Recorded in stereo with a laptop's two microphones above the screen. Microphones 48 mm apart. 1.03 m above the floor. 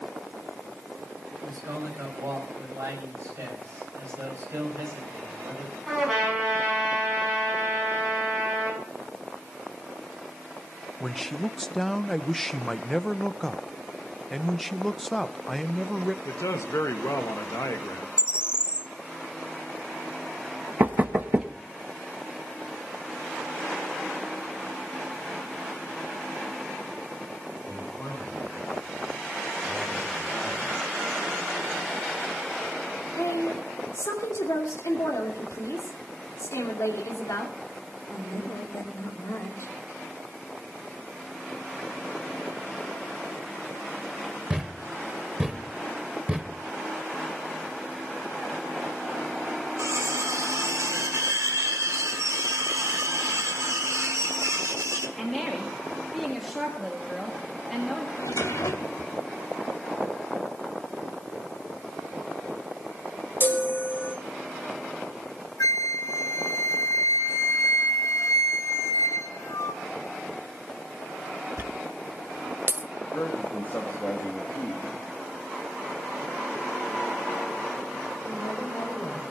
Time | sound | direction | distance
1.4 | a man speaking | 50° right (ahead or behind) | 6 m
5.9 | a trumpet | 5° right (ahead or behind) | 7.5 m
11.0 | a man speaking | 10° left (ahead or behind) | 0.6 m
16.2 | a man speaking | 60° left (ahead or behind) | 1.5 m
18.2 | a bird | 20° right (ahead or behind) | 0.8 m
20.8 | knocking | 35° right (ahead or behind) | 1.0 m
27.7 | a man speaking | 25° left (ahead or behind) | 5 m
33.2 | a woman speaking | 85° left | 2.5 m
38.1 | a woman speaking | 60° left (ahead or behind) | 3 m
44.5 | a thud | 20° right (ahead or behind) | 0.9 m
49.8 | cutlery clinking | 75° right (ahead or behind) | 1.5 m
55.2 | a woman speaking | centre (ahead or behind) | 1.7 m
58.2 | a drawer | 80° left | 2.0 m
63.4 | a chime | 40° left (ahead or behind) | 2 m
65.6 | a flute | 75° left (ahead or behind) | 1.1 m
71.6 | a dropped coin | 45° right (ahead or behind) | 0.6 m
73.0 | a man speaking | 40° left (ahead or behind) | 1.4 m
78.2 | a woman speaking | 75° left (ahead or behind) | 4.5 m